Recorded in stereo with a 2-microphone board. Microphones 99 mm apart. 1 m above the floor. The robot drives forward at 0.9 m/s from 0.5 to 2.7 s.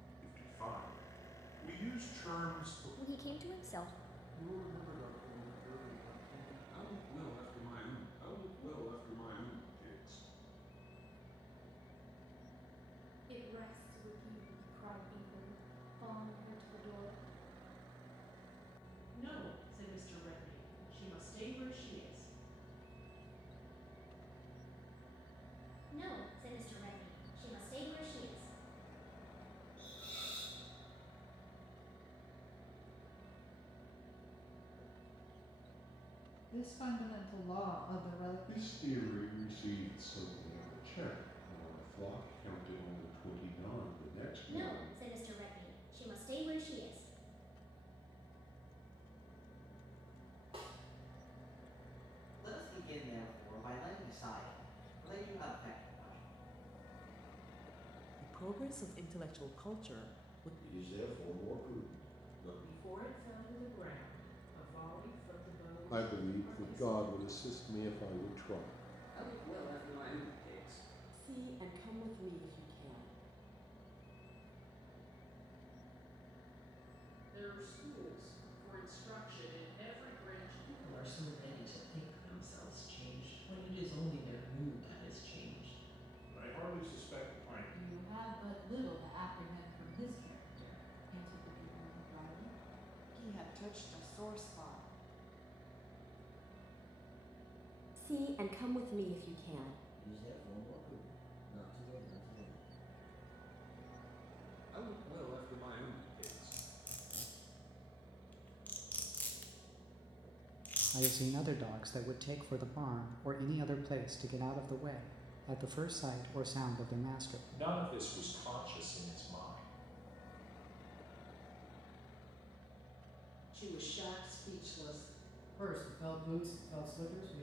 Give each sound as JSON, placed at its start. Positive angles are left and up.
{"t": 0.2, "sound": "a man speaking", "side_deg": 15, "distance_m": 1.6}
{"t": 3.0, "sound": "a woman speaking", "side_deg": 30, "distance_m": 0.5}
{"t": 4.3, "sound": "a man speaking", "side_deg": -55, "distance_m": 1.0}
{"t": 6.7, "sound": "a man speaking", "side_deg": 5, "distance_m": 2.5}
{"t": 8.2, "sound": "a man speaking", "side_deg": 40, "distance_m": 1.8}
{"t": 13.3, "sound": "a woman speaking", "side_deg": -65, "distance_m": 1.4}
{"t": 19.1, "sound": "a woman speaking", "side_deg": 5, "distance_m": 2.0}
{"t": 25.9, "sound": "a woman speaking", "side_deg": 5, "distance_m": 1.8}
{"t": 29.8, "sound": "a hiss", "side_deg": 15, "distance_m": 1.5}
{"t": 36.5, "sound": "a woman speaking", "side_deg": 70, "distance_m": 0.7}
{"t": 38.5, "sound": "a man speaking", "side_deg": 60, "distance_m": 1.9}
{"t": 44.5, "sound": "a woman speaking", "side_deg": -35, "distance_m": 1.7}
{"t": 50.5, "sound": "a snare drum", "side_deg": -70, "distance_m": 1.3}
{"t": 52.4, "sound": "a man speaking", "side_deg": 45, "distance_m": 3.0}
{"t": 58.2, "sound": "a woman speaking", "side_deg": 5, "distance_m": 0.6}
{"t": 60.6, "sound": "a man speaking", "side_deg": 70, "distance_m": 2.5}
{"t": 62.6, "sound": "a woman speaking", "side_deg": 55, "distance_m": 3.0}
{"t": 65.9, "sound": "a man speaking", "side_deg": 30, "distance_m": 0.5}
{"t": 69.1, "sound": "a man speaking", "side_deg": 60, "distance_m": 2.0}
{"t": 71.1, "sound": "a woman speaking", "side_deg": -40, "distance_m": 0.9}
{"t": 77.3, "sound": "a woman speaking", "side_deg": -30, "distance_m": 2.0}
{"t": 80.7, "sound": "a woman speaking", "side_deg": 70, "distance_m": 3.5}
{"t": 86.3, "sound": "a man speaking", "side_deg": 15, "distance_m": 2.0}
{"t": 87.7, "sound": "a woman speaking", "side_deg": -60, "distance_m": 2.5}
{"t": 93.2, "sound": "a woman speaking", "side_deg": 10, "distance_m": 1.1}
{"t": 98.0, "sound": "a woman speaking", "side_deg": -25, "distance_m": 0.6}
{"t": 100.0, "sound": "a man speaking", "side_deg": 80, "distance_m": 2.5}
{"t": 104.7, "sound": "a man speaking", "side_deg": -55, "distance_m": 1.4}
{"t": 106.2, "sound": "cutlery clinking", "side_deg": 15, "distance_m": 0.5}
{"t": 110.9, "sound": "a man speaking", "side_deg": -45, "distance_m": 0.5}
{"t": 117.5, "sound": "a man speaking", "side_deg": -60, "distance_m": 1.8}
{"t": 123.5, "sound": "a woman speaking", "side_deg": 70, "distance_m": 3.5}
{"t": 125.6, "sound": "a man speaking", "side_deg": 65, "distance_m": 3.5}